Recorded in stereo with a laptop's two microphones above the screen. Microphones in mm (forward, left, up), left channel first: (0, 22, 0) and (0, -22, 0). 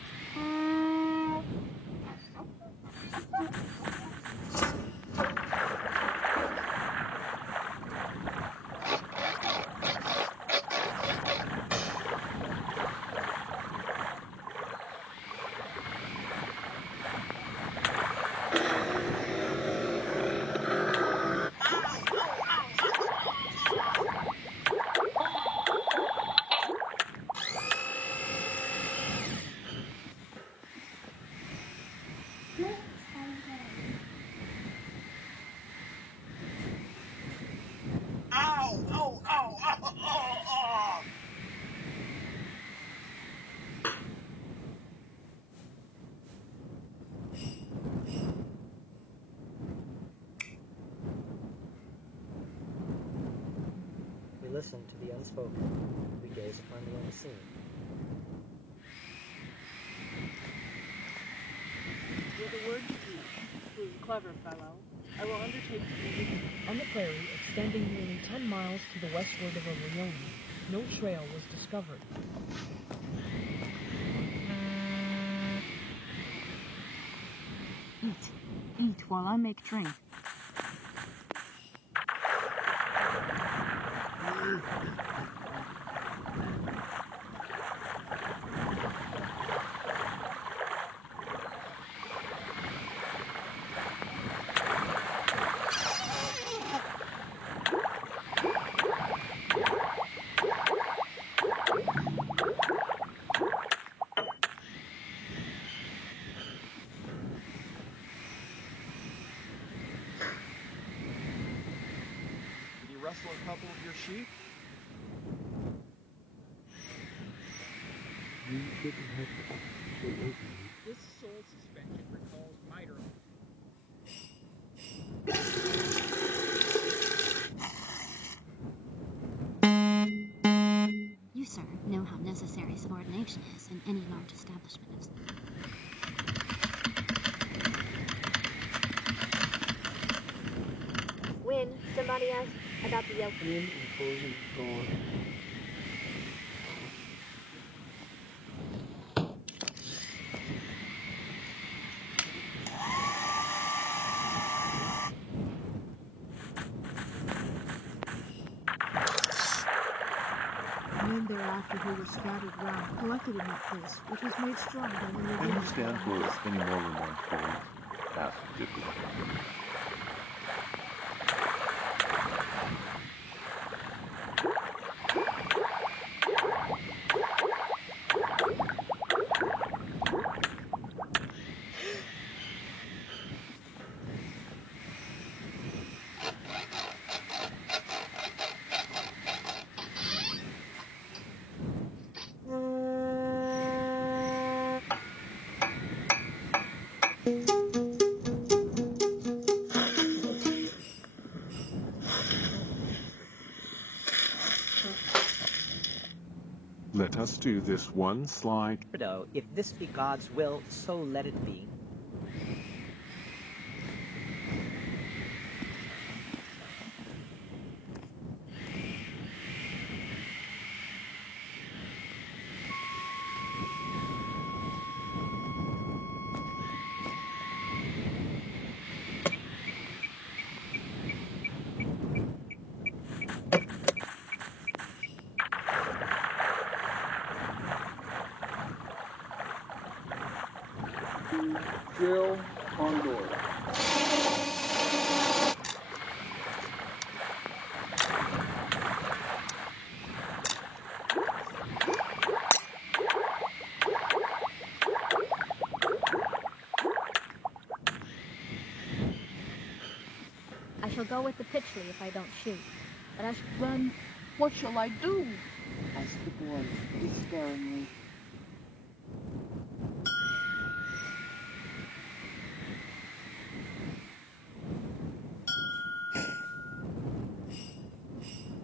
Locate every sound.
0.4 s a shout: 20° left (ahead or behind); by 4.2 s 80° right
4.4 s a cupboard door: 70° left (ahead or behind)
8.8 s an alarm clock: 60° right (ahead or behind)
11.7 s a gunshot: 35° right (ahead or behind)
18.5 s a zipper: 10° left (ahead or behind)
21.6 s a shout: 65° left (ahead or behind)
25.2 s a baby crying: 25° right (ahead or behind)
27.3 s a blender: 40° left (ahead or behind)
32.6 s a child speaking: 50° right (ahead or behind)
38.3 s a shout: 70° right (ahead or behind)
43.8 s a clap: 55° left (ahead or behind)
50.4 s a finger snap: 20° left (ahead or behind)
54.4 s a man speaking: 65° right (ahead or behind)
62.4 s a woman speaking: 45° left (ahead or behind)
66.7 s a woman speaking: 40° right (ahead or behind)
72.1 s a phone buzzing: centre (ahead or behind)
78.0 s a woman speaking: 85° left
84.2 s laughter: 85° left
95.7 s a cupboard door: 15° right (ahead or behind)
101.7 s a door slam: 60° right (ahead or behind)
104.2 s a piano: 55° left (ahead or behind)
110.2 s a clap: 85° left
112.8 s a man speaking: 15° left (ahead or behind)
118.4 s a man speaking: 65° left (ahead or behind)
120.8 s a woman speaking: centre (ahead or behind)
125.3 s a running tap: 75° left (ahead or behind)
127.6 s tearing paper: 75° left (ahead or behind)
129.6 s an alarm: 30° right (ahead or behind)
131.3 s a woman speaking: centre (ahead or behind)
135.2 s typing on a keyboard: 20° right (ahead or behind)
141.4 s a woman speaking: 30° left (ahead or behind)
143.4 s a drawer: centre (ahead or behind)
149.5 s tape being pulled: 35° right (ahead or behind)
152.7 s a hair dryer: 70° left (ahead or behind)
159.1 s tape being pulled: 5° left (ahead or behind)
160.9 s a woman speaking: 90° left
165.4 s a man speaking: 75° right (ahead or behind)
181.7 s a gasp: 15° left (ahead or behind)
186.2 s an alarm clock: 15° right (ahead or behind)
189.8 s a squeak: 20° right (ahead or behind)
192.4 s a flute: 80° right
194.9 s hammering: 65° left (ahead or behind)
197.3 s a guitar: 15° left (ahead or behind)
199.7 s breathing: 65° left (ahead or behind)
205.1 s a clap: 25° left (ahead or behind)
206.9 s a man speaking: 70° left (ahead or behind)
208.9 s a man speaking: 75° right (ahead or behind)
222.7 s a flute: 65° left (ahead or behind)
229.2 s an alarm: 55° left (ahead or behind)
241.3 s a drill: 5° left (ahead or behind)
245.6 s a camera shutter: 10° left (ahead or behind)
252.5 s breaking glass: 60° left (ahead or behind)
260.8 s a woman speaking: 35° left (ahead or behind)
263.5 s a woman speaking: 40° left (ahead or behind)
270.1 s a bell: 75° left (ahead or behind)
276.1 s a gunshot: 65° left (ahead or behind)